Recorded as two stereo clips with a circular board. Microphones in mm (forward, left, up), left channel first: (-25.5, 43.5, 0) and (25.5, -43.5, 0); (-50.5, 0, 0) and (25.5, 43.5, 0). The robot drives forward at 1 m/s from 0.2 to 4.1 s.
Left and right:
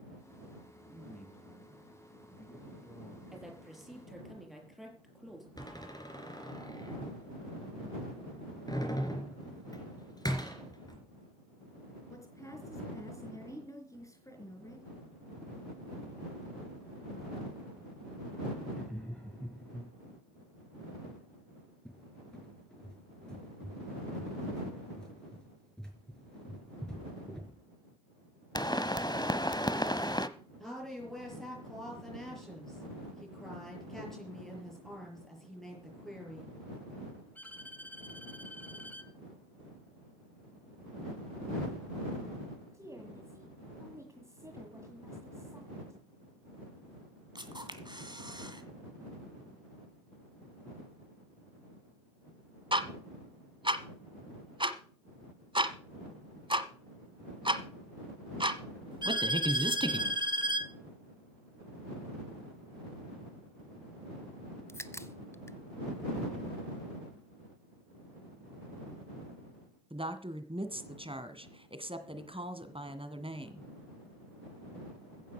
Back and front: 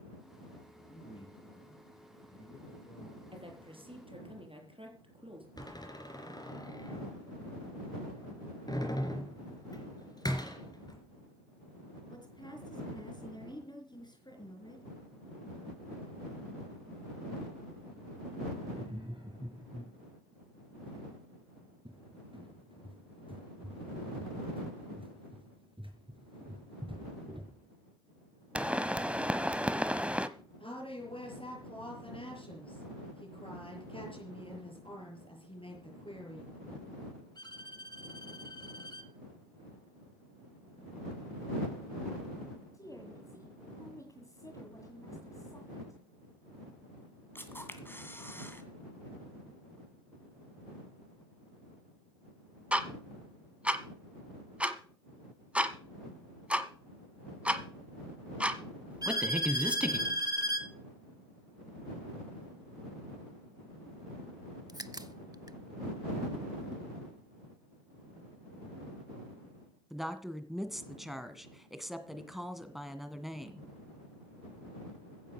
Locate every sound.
0.9 s a man speaking: 150° right, 3 m; by 3.2 s 165° right, 5 m
3.3 s a woman speaking: 25° left, 6 m; by 5.5 s 30° left, 5.5 m
5.6 s a door slam: 170° left, 3.5 m
12.1 s a woman speaking: straight behind, 4 m
18.7 s laughter: 35° left, 7 m
21.9 s a cupboard door: 35° left, 4.5 m
28.6 s a pop: 100° left, 1.1 m
30.6 s a woman speaking: 155° right, 6 m
37.4 s a violin: 170° right, 1.7 m
42.7 s a woman speaking: 110° right, 1.9 m
47.4 s a camera shutter: 90° right, 2.0 m
52.7 s ticking: 45° right, 1.2 m
59.0 s a violin: 15° right, 2 m
64.7 s a crack: 60° left, 0.6 m
69.9 s a woman speaking: 55° right, 1.8 m